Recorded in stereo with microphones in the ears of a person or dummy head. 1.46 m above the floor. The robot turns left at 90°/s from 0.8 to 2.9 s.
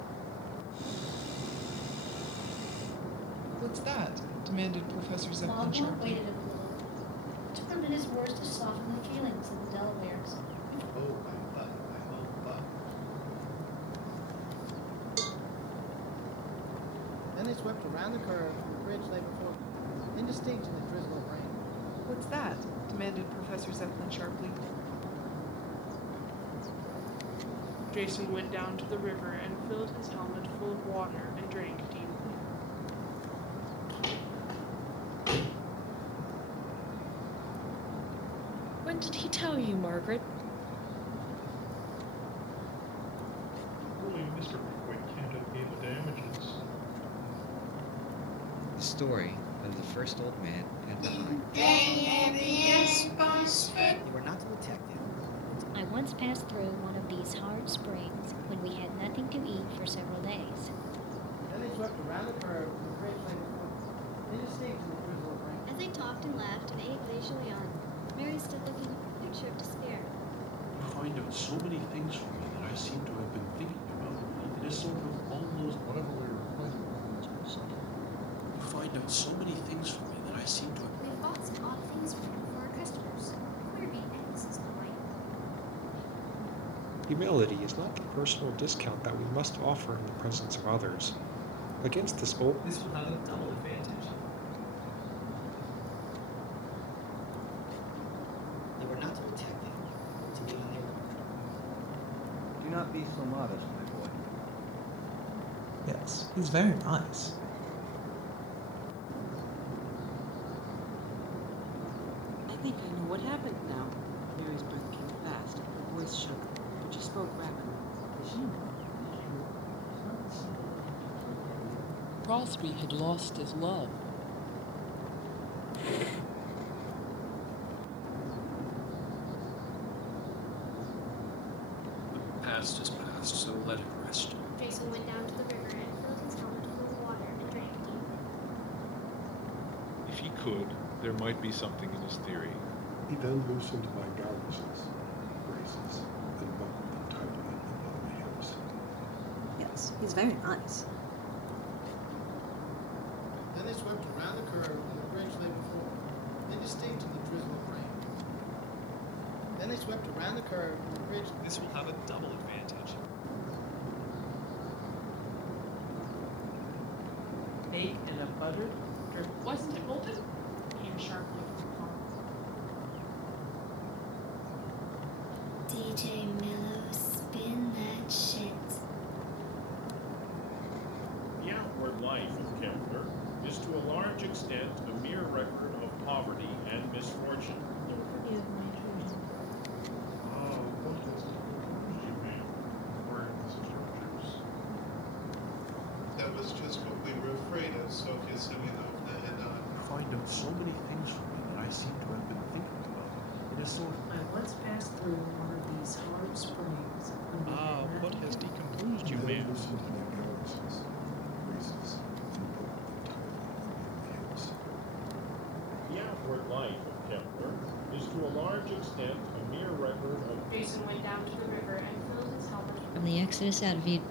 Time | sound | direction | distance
3.6 | a woman speaking | 35° right (ahead or behind) | 1.7 m
5.4 | a woman speaking | 40° left (ahead or behind) | 9 m
10.9 | a man speaking | 45° left (ahead or behind) | 3 m
15.2 | a cowbell | 60° right (ahead or behind) | 0.8 m
17.3 | a man speaking | 60° right (ahead or behind) | 0.6 m
22.1 | a woman speaking | 5° left (ahead or behind) | 1.7 m
27.9 | a woman speaking | centre (ahead or behind) | 2 m
33.9 | a door slam | 15° left (ahead or behind) | 6 m
38.9 | a woman speaking | 5° right (ahead or behind) | 1.3 m
44.0 | a man speaking | 10° left (ahead or behind) | 5 m
48.8 | a man speaking | 50° left (ahead or behind) | 1.0 m
51.0 | singing | 85° left | 1.1 m
54.0 | a man speaking | 50° left (ahead or behind) | 1.2 m
55.7 | a woman speaking | 30° right (ahead or behind) | 0.9 m
61.5 | a man speaking | 10° left (ahead or behind) | 2.5 m
65.7 | a woman speaking | 30° right (ahead or behind) | 1.5 m
70.8 | a man speaking | 5° left (ahead or behind) | 2.5 m
75.8 | a man speaking | 25° right (ahead or behind) | 1.6 m
78.5 | a man speaking | 85° left | 2.5 m
81.0 | a woman speaking | 50° left (ahead or behind) | 3 m
87.1 | a man speaking | 45° right (ahead or behind) | 0.9 m
92.6 | a man speaking | 70° left (ahead or behind) | 7 m
98.8 | a man speaking | 55° left (ahead or behind) | 6 m
102.6 | a man speaking | 10° right (ahead or behind) | 1.0 m
105.9 | a woman speaking | 30° right (ahead or behind) | 1.5 m
112.5 | a woman speaking | 20° right (ahead or behind) | 1.2 m
118.2 | a man speaking | 30° left (ahead or behind) | 2 m
122.3 | a woman speaking | 35° left (ahead or behind) | 0.9 m
125.8 | a drawer | 40° left (ahead or behind) | 1.4 m
132.1 | a man speaking | 80° left | 2.5 m
134.6 | a woman speaking | 60° left (ahead or behind) | 3 m
140.1 | a man speaking | 10° left (ahead or behind) | 1.4 m
143.1 | a man speaking | 10° right (ahead or behind) | 1.5 m
149.6 | a woman speaking | 80° right | 0.7 m
153.5 | a man speaking | 75° left (ahead or behind) | 5 m
159.6 | a man speaking | 20° left (ahead or behind) | 3 m
161.4 | a man speaking | 85° left | 1.5 m
167.7 | a woman speaking | 15° left (ahead or behind) | 2.5 m
169.4 | a woman speaking | 5° right (ahead or behind) | 3.5 m
175.7 | a woman speaking | 40° left (ahead or behind) | 9 m
181.4 | a man speaking | 45° left (ahead or behind) | 2.5 m
187.9 | a woman speaking | 50° left (ahead or behind) | 1.1 m
190.2 | a man speaking | 70° left (ahead or behind) | 4 m
196.2 | a man speaking | 55° left (ahead or behind) | 7.5 m
199.7 | a man speaking | 15° left (ahead or behind) | 1.1 m
204.1 | a woman speaking | 60° left (ahead or behind) | 5 m
207.5 | a man speaking | 65° right (ahead or behind) | 0.5 m
209.0 | a man speaking | 60° left (ahead or behind) | 8.5 m
215.8 | a man speaking | 35° right (ahead or behind) | 1.2 m
220.5 | a woman speaking | 20° left (ahead or behind) | 4.5 m
222.9 | a woman speaking | 35° left (ahead or behind) | 0.9 m